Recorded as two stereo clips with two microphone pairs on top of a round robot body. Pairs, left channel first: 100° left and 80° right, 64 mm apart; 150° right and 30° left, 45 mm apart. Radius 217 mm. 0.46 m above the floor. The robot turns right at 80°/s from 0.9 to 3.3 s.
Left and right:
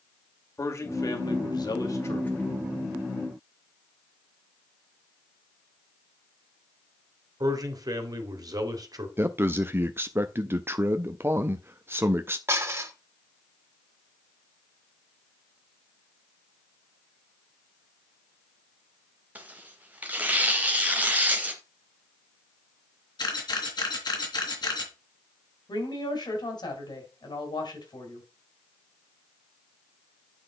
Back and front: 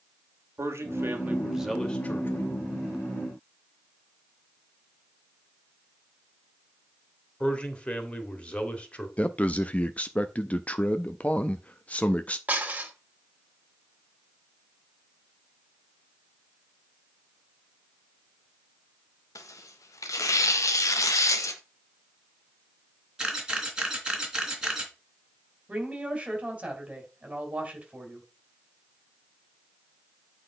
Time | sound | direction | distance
0.6 | a man speaking | 55° left | 2.5 m
7.4 | a man speaking | 85° right | 2.5 m
9.2 | a man speaking | 105° right | 0.9 m
12.5 | dishes clattering | 25° right | 1.9 m
19.4 | tearing paper | 145° right | 0.7 m
23.2 | a camera shutter | 110° left | 3 m
25.7 | a woman speaking | 100° left | 3.5 m